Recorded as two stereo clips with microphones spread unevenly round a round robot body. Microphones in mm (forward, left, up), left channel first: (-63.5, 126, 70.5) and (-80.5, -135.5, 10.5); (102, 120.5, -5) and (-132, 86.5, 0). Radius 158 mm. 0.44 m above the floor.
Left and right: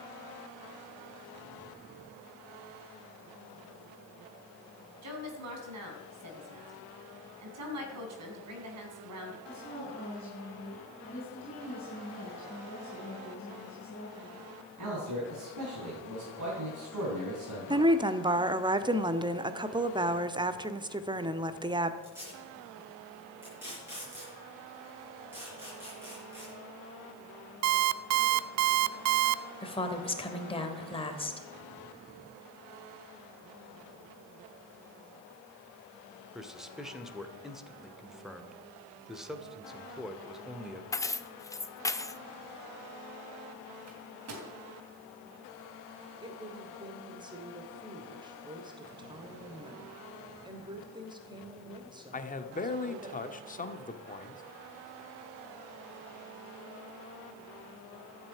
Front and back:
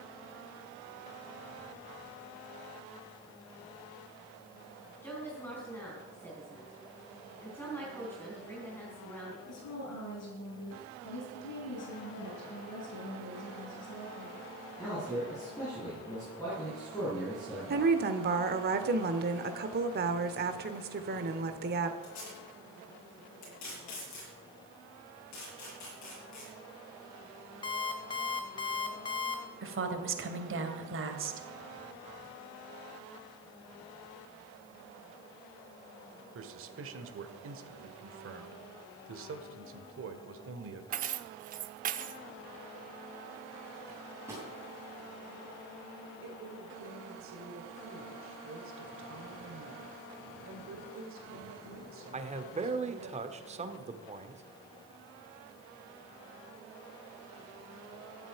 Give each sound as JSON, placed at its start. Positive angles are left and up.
{"t": 5.0, "sound": "a woman speaking", "azimuth_deg": -75, "distance_m": 3.5}
{"t": 9.5, "sound": "a woman speaking", "azimuth_deg": 15, "distance_m": 6.0}
{"t": 14.8, "sound": "a man speaking", "azimuth_deg": -75, "distance_m": 4.5}
{"t": 17.7, "sound": "a woman speaking", "azimuth_deg": -140, "distance_m": 1.1}
{"t": 22.0, "sound": "tape being pulled", "azimuth_deg": -10, "distance_m": 7.5}
{"t": 27.6, "sound": "an alarm clock", "azimuth_deg": -70, "distance_m": 0.5}
{"t": 29.6, "sound": "a woman speaking", "azimuth_deg": 160, "distance_m": 2.0}
{"t": 36.4, "sound": "a man speaking", "azimuth_deg": -170, "distance_m": 1.4}
{"t": 40.9, "sound": "keys jangling", "azimuth_deg": 175, "distance_m": 0.7}
{"t": 43.9, "sound": "a microwave", "azimuth_deg": -90, "distance_m": 3.0}
{"t": 46.2, "sound": "a woman speaking", "azimuth_deg": -155, "distance_m": 2.0}
{"t": 52.1, "sound": "a man speaking", "azimuth_deg": 145, "distance_m": 1.3}